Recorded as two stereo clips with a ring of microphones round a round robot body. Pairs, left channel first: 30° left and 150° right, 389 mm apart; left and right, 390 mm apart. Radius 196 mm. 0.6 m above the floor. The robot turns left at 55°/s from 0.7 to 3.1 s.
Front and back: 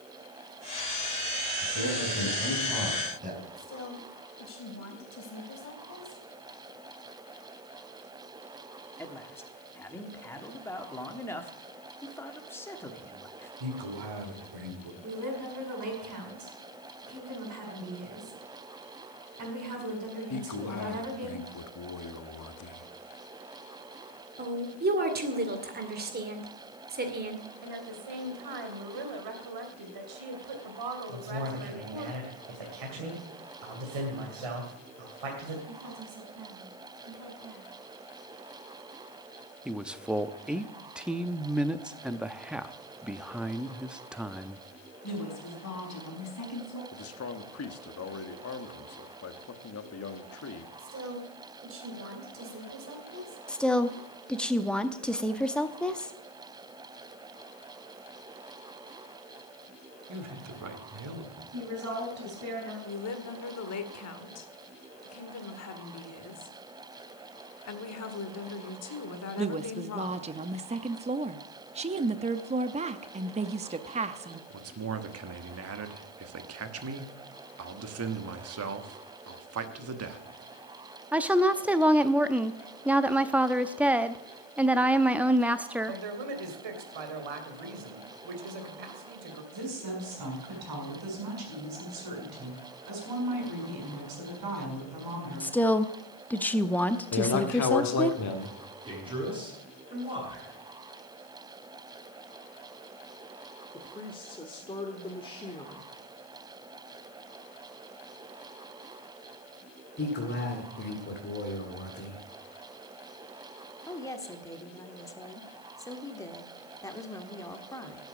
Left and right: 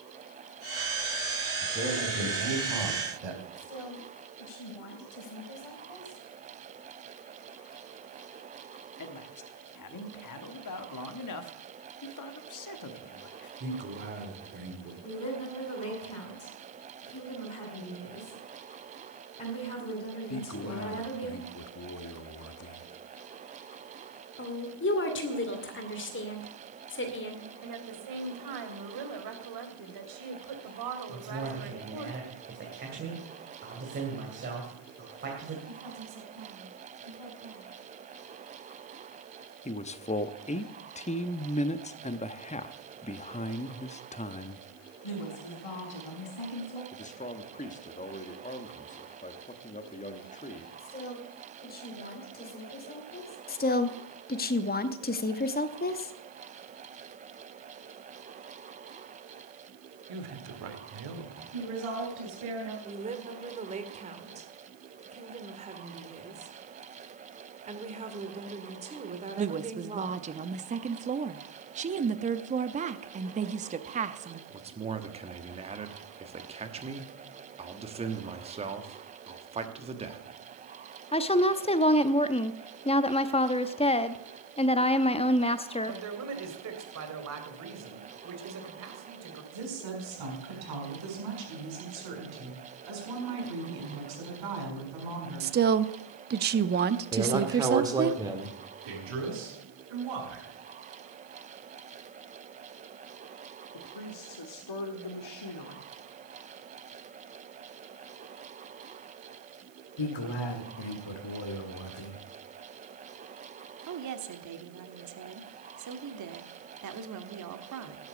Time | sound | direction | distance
1.6 | a man speaking | straight ahead | 3.5 m
3.6 | a woman speaking | 85° left | 4.5 m
9.0 | a man speaking | 110° left | 1.3 m
13.6 | a man speaking | 150° right | 2.5 m
15.0 | a woman speaking | 160° left | 5.5 m
20.3 | a man speaking | 55° left | 1.1 m
24.4 | a woman speaking | 145° left | 2.5 m
27.6 | a woman speaking | 120° right | 3 m
31.1 | a man speaking | 155° right | 2.5 m
35.7 | a woman speaking | 105° right | 5.5 m
39.6 | a man speaking | 125° left | 0.6 m
45.0 | a woman speaking | 80° left | 4.5 m
46.9 | a man speaking | 35° left | 1.2 m
50.8 | a woman speaking | 155° left | 3.5 m
53.5 | a woman speaking | 115° left | 0.8 m
60.1 | a man speaking | 105° right | 2 m
61.5 | a woman speaking | 95° right | 5.5 m
62.8 | a woman speaking | 20° right | 1.7 m
69.4 | a woman speaking | 115° right | 0.6 m
74.5 | a man speaking | 155° right | 1.2 m
81.1 | a woman speaking | 130° left | 0.6 m
85.9 | a man speaking | 140° right | 2.5 m
89.5 | a woman speaking | 115° right | 7 m
95.4 | a woman speaking | 50° right | 0.6 m
97.1 | a man speaking | 10° right | 1.8 m
98.8 | a man speaking | 75° right | 6.5 m
103.7 | a woman speaking | 105° left | 1.3 m
110.0 | a man speaking | 90° left | 1.9 m
113.9 | a woman speaking | 50° right | 1.3 m